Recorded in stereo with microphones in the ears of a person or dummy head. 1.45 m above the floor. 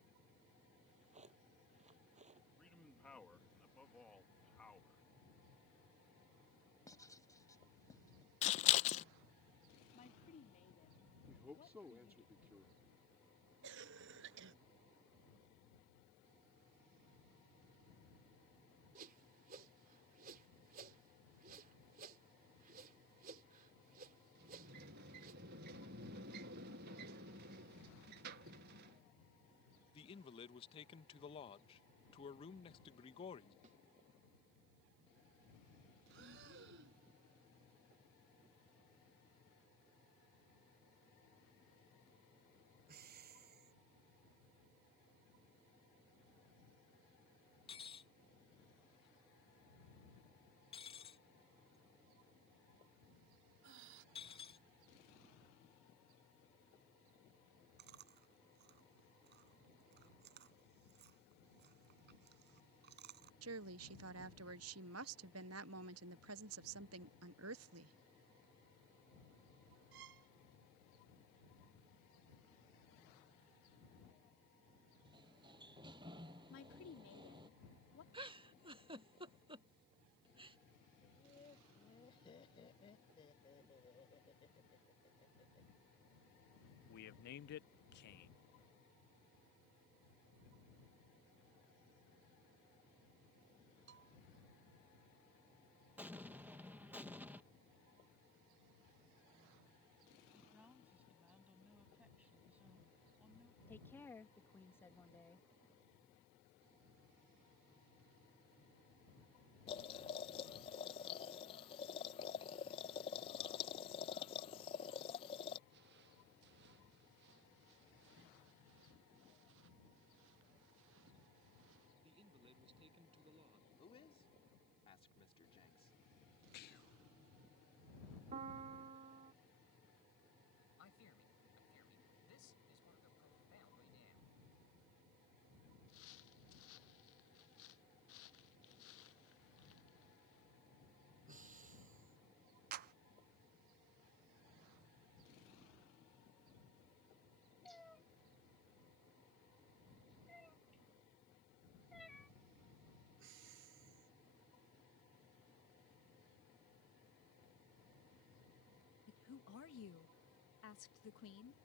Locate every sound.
0.7 s a drawer: 40° right (ahead or behind)
2.6 s a man speaking: centre (ahead or behind)
6.9 s writing: 20° left (ahead or behind)
8.4 s scissors: 30° left (ahead or behind)
9.9 s a woman speaking: 40° left (ahead or behind)
11.3 s a man speaking: 10° right (ahead or behind)
13.6 s a cough: 65° right (ahead or behind)
18.9 s a whoosh: 50° right (ahead or behind)
24.4 s a sliding door: 55° right (ahead or behind)
29.9 s a man speaking: 30° left (ahead or behind)
33.6 s a snare drum: 40° right (ahead or behind)
36.1 s breathing: 70° right (ahead or behind)
42.9 s breathing: 55° right (ahead or behind)
47.7 s cutlery clinking: 25° left (ahead or behind)
53.6 s breathing: 75° right (ahead or behind)
57.8 s chewing: 60° right (ahead or behind)
63.4 s a woman speaking: 75° right (ahead or behind)
69.9 s a violin: 75° right (ahead or behind)
75.0 s a sliding door: 30° right (ahead or behind)
76.5 s a woman speaking: 75° left (ahead or behind)
78.1 s a giggle: 25° right (ahead or behind)
81.0 s laughter: 25° left (ahead or behind)
86.9 s a man speaking: 60° left (ahead or behind)
93.9 s a bell: 65° right (ahead or behind)
96.0 s an explosion: 10° right (ahead or behind)
100.3 s a woman speaking: 10° right (ahead or behind)
103.7 s a woman speaking: 10° left (ahead or behind)
109.7 s boiling: 25° left (ahead or behind)
115.7 s footsteps: 65° right (ahead or behind); by 121.9 s 75° right (ahead or behind)
122.0 s a man speaking: 35° right (ahead or behind)
123.8 s a man speaking: 30° left (ahead or behind)
126.5 s whispering: 55° left (ahead or behind)
128.3 s a piano: 40° right (ahead or behind)
130.8 s a man speaking: 85° left
135.9 s footsteps: 75° left (ahead or behind); by 140.5 s 80° left
141.3 s breathing: 45° right (ahead or behind)
142.7 s a clap: 50° right (ahead or behind)
147.7 s a cat meowing: centre (ahead or behind)
153.2 s breathing: 75° right (ahead or behind)
159.1 s a woman speaking: 75° left (ahead or behind)